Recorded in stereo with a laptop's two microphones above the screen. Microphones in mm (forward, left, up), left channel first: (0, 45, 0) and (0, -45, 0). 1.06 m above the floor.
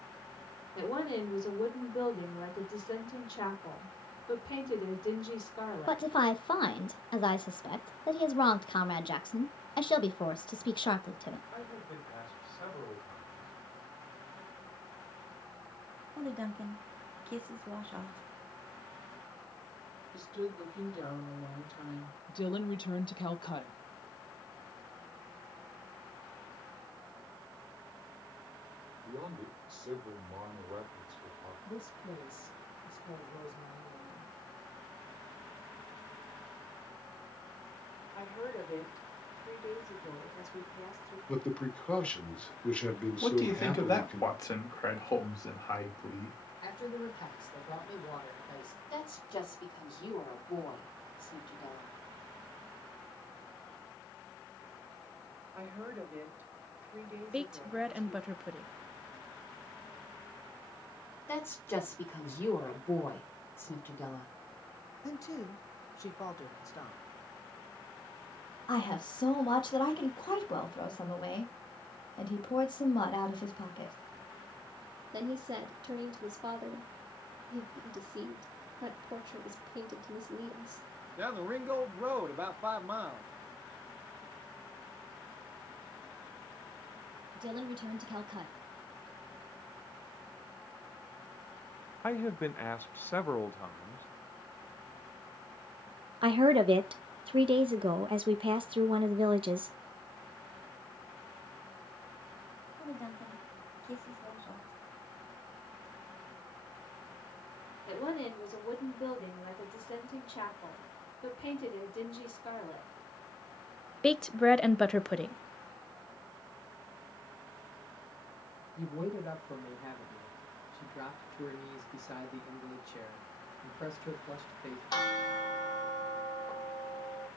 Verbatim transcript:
At one end was a wooden building like a dissenting chapel, but painted a dingy scarlet. But if I find, as I suspect, that he has wronged Comrade Jackson, I shall be forced to speak sharply to him. I have been asked several times. Father Duncan, kisses wash off. He stood looking down a long time. Dylan returned to Calcutta. Beyond it, several minor rapids were up. This place is called Rosemary Lane. I heard of it three days ago as we passed through. But the precautions which have been what so What do you think of that, Watson? Cried Holmes in high glee. After the repast, they brought me water and ice. That's just because you are a boy, sniffed Adele. I heard of it three days Baked ago. Baked bread and butter pudding. That's just because you are a boy, sniffed Adela. And two, she faltered and stopped. I have so much that I can quite well throw some away. And he poured some mud out of his pocket. Then he said, turning to his father, "You've been deceived. That portrait was painted to mislead us." Down the Ringgold Road, about five miles. Dylan returned to Calcutta. I have been asked several times. I heard of it three days ago as we passed through one of the villages. Father Duncan, kisses wash off. At one end was a wooden building like a dissenting chapel, but painted a dingy scarlet. Baked bread and butter pudding. You've waited up for me, haven't you? She dropped to her knees beside the invalid chair and pressed her flushed face.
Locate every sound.
0.8 s a woman speaking: 60° left (ahead or behind), 3 m
5.9 s a woman speaking: 60° left (ahead or behind), 0.9 m
11.5 s a man speaking: 75° left (ahead or behind), 4.5 m
16.2 s a woman speaking: 15° right (ahead or behind), 1.4 m
20.1 s a woman speaking: 65° left (ahead or behind), 5.5 m
22.3 s a woman speaking: 60° left (ahead or behind), 0.9 m
29.1 s a man speaking: 65° right (ahead or behind), 1.7 m
31.6 s a woman speaking: 75° left (ahead or behind), 4.5 m
38.1 s a woman speaking: 35° left (ahead or behind), 3.5 m
41.3 s a man speaking: 15° left (ahead or behind), 1.5 m
43.2 s a man speaking: 45° left (ahead or behind), 1.8 m
46.6 s a man speaking: 65° left (ahead or behind), 3 m
48.9 s a woman speaking: 70° left (ahead or behind), 3.5 m
55.5 s a woman speaking: 25° right (ahead or behind), 3 m
57.3 s a woman speaking: 10° right (ahead or behind), 0.7 m
61.3 s a woman speaking: 25° left (ahead or behind), 3 m
65.0 s a man speaking: 40° left (ahead or behind), 1.4 m
68.7 s a woman speaking: 60° left (ahead or behind), 1.4 m
75.1 s a woman speaking: 55° right (ahead or behind), 1.7 m
81.2 s a man speaking: 20° right (ahead or behind), 0.8 m
87.3 s a woman speaking: 60° right (ahead or behind), 1.1 m
92.0 s a man speaking: 20° left (ahead or behind), 0.5 m
96.2 s a woman speaking: 70° right (ahead or behind), 0.8 m
102.8 s a woman speaking: 35° left (ahead or behind), 2.0 m
107.9 s a woman speaking: 80° left, 2.5 m
114.0 s a woman speaking: 5° left (ahead or behind), 0.6 m
118.8 s a man speaking: 45° left (ahead or behind), 1.3 m
124.9 s a bell: 45° left (ahead or behind), 1.6 m